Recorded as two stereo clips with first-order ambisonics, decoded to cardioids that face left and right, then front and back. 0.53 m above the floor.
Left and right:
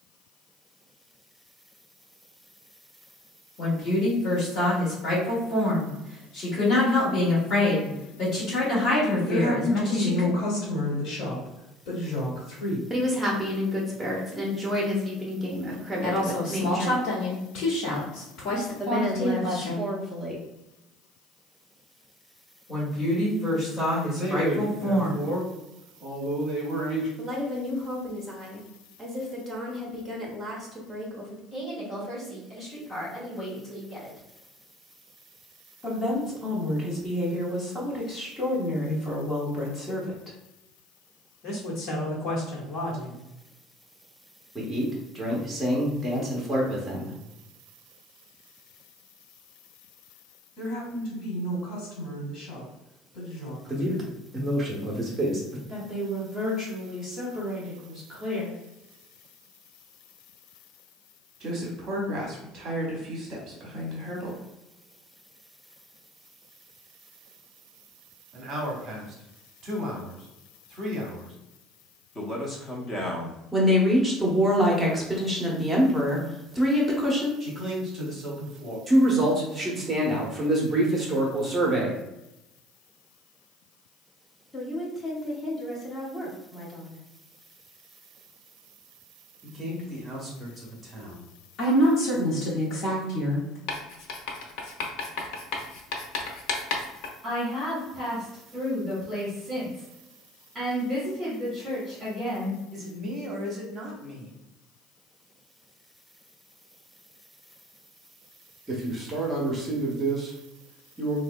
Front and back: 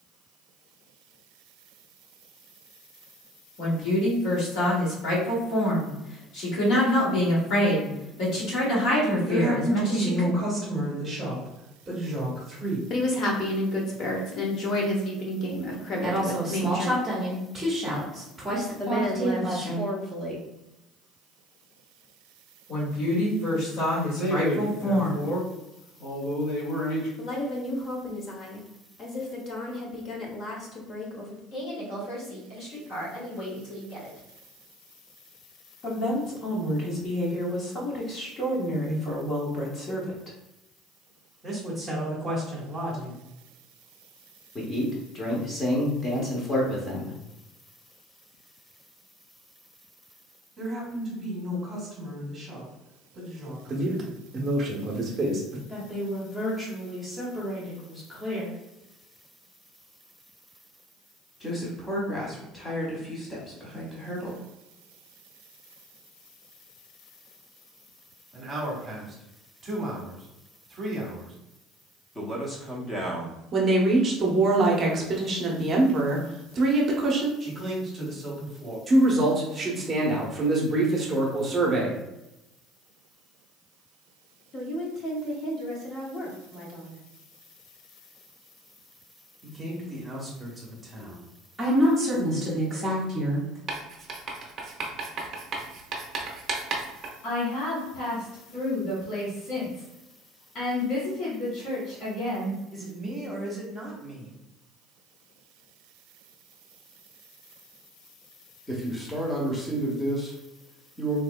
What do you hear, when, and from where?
3.6 s a woman speaking: 35° left, 1.4 m
9.3 s a woman speaking: 105° left, 1.4 m
12.9 s a woman speaking: 10° right, 0.7 m
16.0 s a woman speaking: 90° left, 1.1 m
18.8 s a woman speaking: 45° left, 0.7 m
22.7 s a woman speaking: 20° left, 1.6 m
24.1 s a man speaking: 20° left, 2.0 m
27.2 s a woman speaking: 30° right, 0.7 m
31.5 s a woman speaking: 20° left, 1.6 m
35.8 s a woman speaking: 25° left, 0.9 m
41.4 s a man speaking: 85° left, 1.2 m
44.5 s a man speaking: 15° right, 0.7 m
50.6 s a woman speaking: 110° left, 1.5 m
53.7 s a man speaking: 135° right, 0.6 m
55.7 s a woman speaking: 80° left, 1.2 m
61.4 s a woman speaking: 60° right, 0.9 m
68.3 s a man speaking: 110° right, 0.8 m
72.2 s a man speaking: 55° left, 0.6 m
73.5 s a woman speaking: 175° right, 0.7 m
77.4 s a man speaking: 150° left, 1.3 m
78.9 s a man speaking: 130° right, 0.6 m
84.5 s a woman speaking: 25° left, 0.8 m
89.4 s a man speaking: 100° right, 0.7 m
91.6 s a woman speaking: 85° left, 1.0 m
93.7 s writing: 115° left, 0.7 m
97.2 s a woman speaking: 15° right, 1.4 m
102.7 s a man speaking: 95° right, 0.8 m
108.7 s a man speaking: 70° right, 0.7 m